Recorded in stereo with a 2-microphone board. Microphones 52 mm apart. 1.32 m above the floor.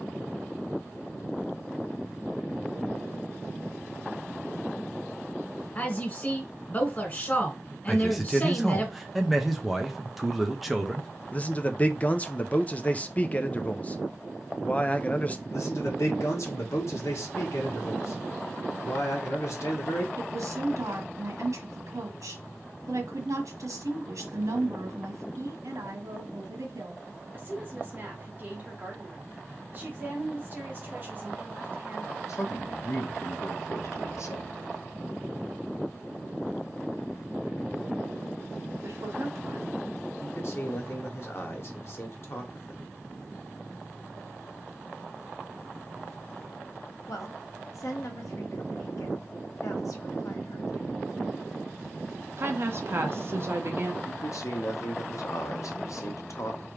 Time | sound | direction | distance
5.8 | a woman speaking | 30° left (ahead or behind) | 1.3 m
7.9 | a man speaking | 5° right (ahead or behind) | 0.7 m
11.3 | a man speaking | 25° left (ahead or behind) | 0.6 m
15.5 | a man speaking | 60° left (ahead or behind) | 1.4 m
20.2 | a woman speaking | 80° right | 1.4 m
25.4 | a woman speaking | 80° right | 1.4 m
27.3 | a woman speaking | 35° right (ahead or behind) | 1.7 m
32.3 | a man speaking | 65° left (ahead or behind) | 1.1 m
38.8 | a woman speaking | 70° right (ahead or behind) | 1.5 m
40.2 | a man speaking | 50° left (ahead or behind) | 1.1 m
47.1 | a woman speaking | 80° left | 1.3 m
52.4 | a woman speaking | 50° right (ahead or behind) | 0.9 m
54.0 | a man speaking | 75° left (ahead or behind) | 0.9 m